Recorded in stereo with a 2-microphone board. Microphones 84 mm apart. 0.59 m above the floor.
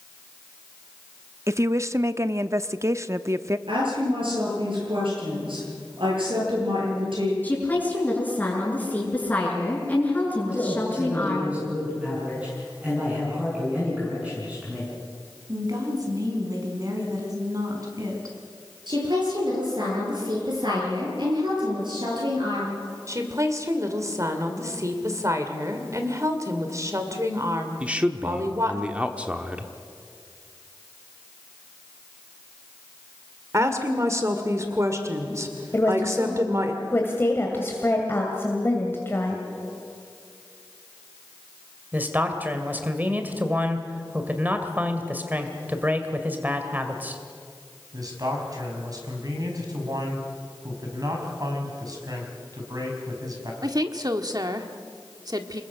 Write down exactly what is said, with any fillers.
If you wish to make any investigation of the affair... Asking myself these questions, I accepted my invitation. She placed her little son on the seat beside her and held him with sheltering arms. Good average, and I have hardly any corrections to make. In God's name, Lady Mary, that is not it. She placed her little son on the seat beside her and held him with sheltering arms. She placed her little son on the seat beside her and held him with sheltering arms. He should be on the outside. Asking myself these questions, I accepted my... who had stayed up to spread out some linen to dry. This doctrine was convenient to one who could not find the strength to break with his bad habits. This doctrine was convenient to one who could not find the strength to break with his bad habits. I think so, sir, said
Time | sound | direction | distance
1.5 | a woman speaking | 35° right (ahead or behind) | 0.6 m
3.7 | a woman speaking | 85° right | 10 m
7.4 | a woman speaking | 20° left (ahead or behind) | 5.5 m
10.5 | a man speaking | 15° right (ahead or behind) | 6.5 m
15.5 | a woman speaking | 45° right (ahead or behind) | 5 m
18.9 | a woman speaking | 65° right (ahead or behind) | 10 m
23.1 | a woman speaking | 40° right (ahead or behind) | 2.5 m
27.8 | a man speaking | 15° right (ahead or behind) | 1.1 m
33.5 | a woman speaking | 35° right (ahead or behind) | 1.9 m
35.7 | a woman speaking | 30° left (ahead or behind) | 2.5 m
41.9 | a man speaking | 20° right (ahead or behind) | 2.5 m
47.9 | a man speaking | 50° right (ahead or behind) | 5.5 m
53.6 | a woman speaking | 50° right (ahead or behind) | 1.5 m